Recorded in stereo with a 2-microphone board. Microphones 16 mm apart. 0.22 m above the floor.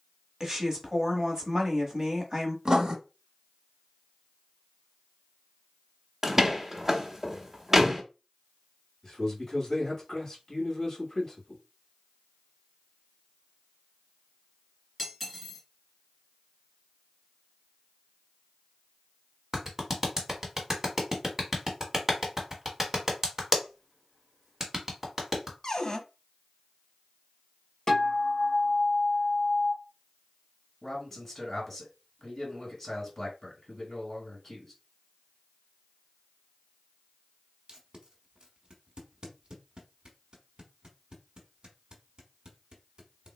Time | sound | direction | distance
0.4 | a woman speaking | 35° right (ahead or behind) | 1.1 m
2.6 | writing | 45° right (ahead or behind) | 0.8 m
6.2 | a door slam | 20° right (ahead or behind) | 0.8 m
9.0 | a man speaking | 25° left (ahead or behind) | 2.0 m
15.0 | cutlery clinking | centre (ahead or behind) | 1.5 m
19.5 | a clap | 20° right (ahead or behind) | 1.1 m
25.6 | a cupboard door | 30° left (ahead or behind) | 0.7 m
27.9 | a guitar | 25° left (ahead or behind) | 1.2 m
30.8 | a man speaking | 10° left (ahead or behind) | 2.5 m
37.7 | tape being pulled | 55° right (ahead or behind) | 0.9 m